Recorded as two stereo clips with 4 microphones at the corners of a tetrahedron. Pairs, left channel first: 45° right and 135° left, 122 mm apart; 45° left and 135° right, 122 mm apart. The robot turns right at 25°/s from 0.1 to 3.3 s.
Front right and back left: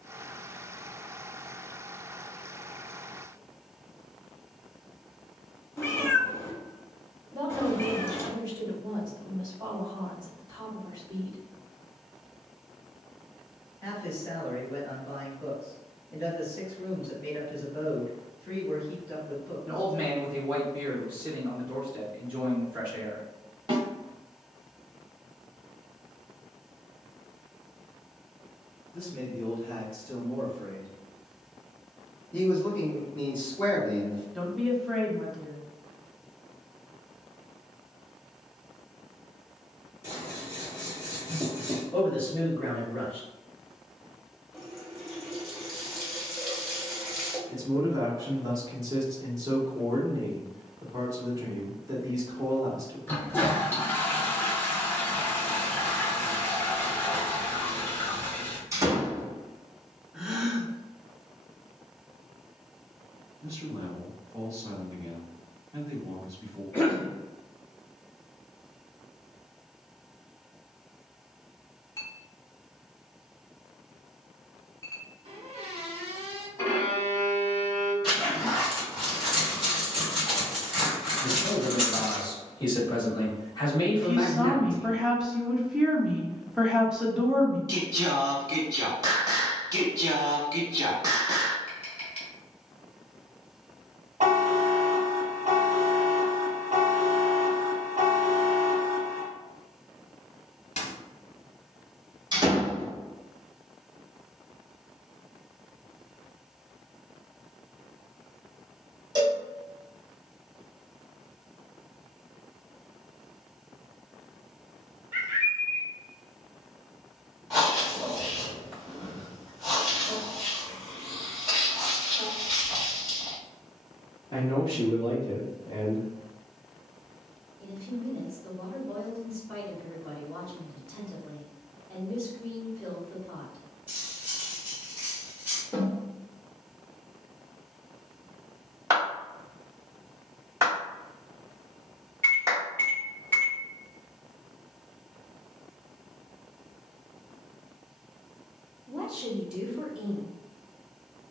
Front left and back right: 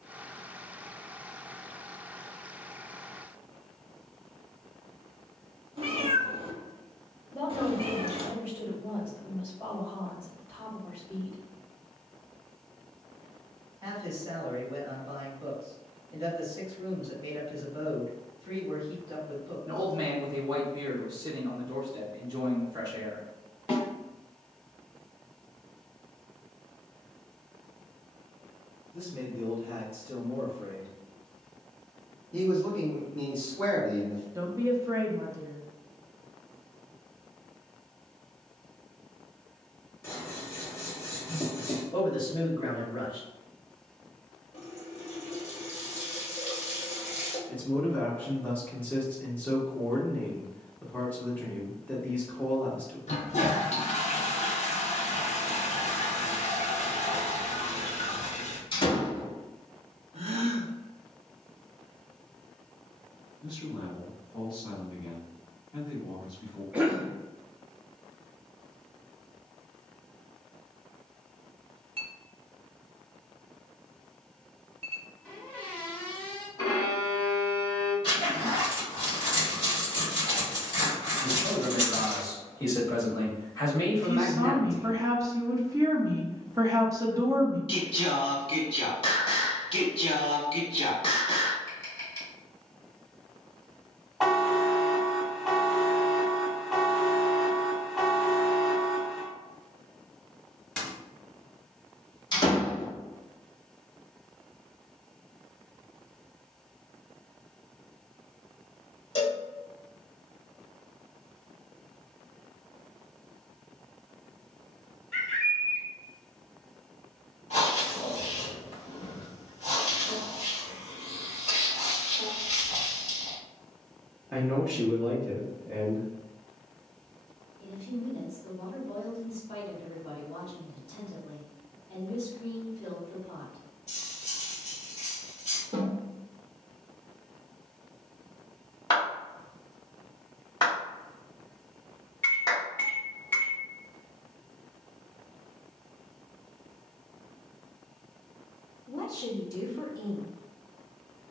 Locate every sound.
5.8 s a cat meowing: 110° right, 0.6 m
7.3 s a woman speaking: 105° left, 1.4 m
13.8 s a man speaking: 95° right, 1.3 m
19.7 s a man speaking: 160° right, 0.6 m
23.7 s a snare drum: 90° left, 1.0 m
28.9 s a man speaking: 50° left, 1.7 m
32.3 s a man speaking: straight ahead, 1.2 m
34.4 s a woman speaking: 135° right, 0.6 m
40.0 s scissors: 100° left, 1.0 m
41.9 s a man speaking: 25° left, 1.3 m
44.5 s a running tap: 45° left, 1.2 m
47.5 s a man speaking: 115° left, 0.8 m
53.1 s a toilet flushing: 25° left, 0.5 m
58.7 s a door slam: 80° left, 0.8 m
60.1 s a gasp: 140° right, 0.5 m
63.4 s a man speaking: 85° left, 1.2 m
66.7 s a cough: 70° right, 0.8 m
72.0 s a clink: 105° right, 0.5 m
75.2 s a squeak: 125° left, 0.8 m
76.6 s a violin: 5° left, 1.1 m
78.0 s a zipper: 50° left, 1.6 m
81.2 s a man speaking: 10° right, 1.1 m
83.9 s a woman speaking: 150° right, 0.6 m
87.7 s singing: 80° left, 0.8 m
91.7 s tapping: 20° right, 0.8 m
94.2 s a buzzer: 135° left, 0.5 m
100.8 s a dropped coin: 40° right, 1.0 m
102.3 s a door slam: 90° left, 0.8 m
109.2 s a cowbell: 85° left, 1.0 m
115.1 s a bird: 120° left, 1.0 m
117.5 s breathing: 45° left, 1.2 m
124.3 s a man speaking: 50° right, 0.8 m
127.6 s a woman speaking: 40° left, 1.3 m
133.9 s cutlery clinking: 60° left, 0.9 m
135.7 s a snare drum: 120° right, 0.9 m
138.9 s a clap: 85° left, 1.2 m
142.2 s a microwave: straight ahead, 0.9 m
148.9 s a woman speaking: 60° left, 1.0 m